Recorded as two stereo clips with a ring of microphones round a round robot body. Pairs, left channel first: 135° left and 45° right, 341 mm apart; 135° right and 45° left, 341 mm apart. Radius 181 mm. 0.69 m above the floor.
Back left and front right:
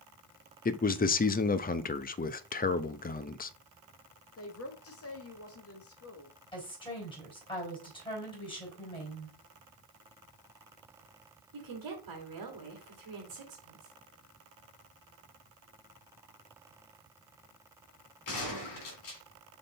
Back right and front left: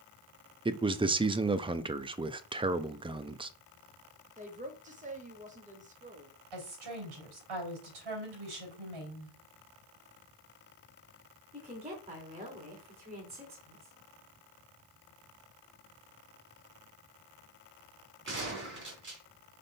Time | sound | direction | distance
0.7 | a man speaking | 105° left | 0.5 m
4.4 | a woman speaking | 105° left | 1.5 m
6.5 | a woman speaking | 60° left | 4 m
11.5 | a woman speaking | 25° right | 2.5 m
18.3 | a gunshot | 105° left | 2.5 m